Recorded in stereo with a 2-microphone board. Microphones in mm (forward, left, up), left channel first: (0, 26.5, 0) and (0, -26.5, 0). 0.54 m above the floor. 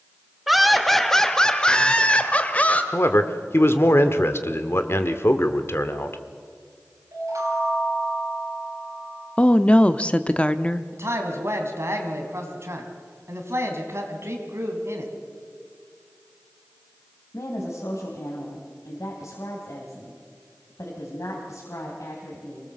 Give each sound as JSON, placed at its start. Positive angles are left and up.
{"t": 0.5, "sound": "laughter", "side_deg": 0, "distance_m": 1.6}
{"t": 2.9, "sound": "a man speaking", "side_deg": 50, "distance_m": 1.3}
{"t": 7.1, "sound": "a chime", "side_deg": -80, "distance_m": 4.0}
{"t": 9.4, "sound": "a woman speaking", "side_deg": 25, "distance_m": 0.6}
{"t": 10.9, "sound": "a man speaking", "side_deg": -60, "distance_m": 3.5}
{"t": 17.3, "sound": "a woman speaking", "side_deg": 75, "distance_m": 3.5}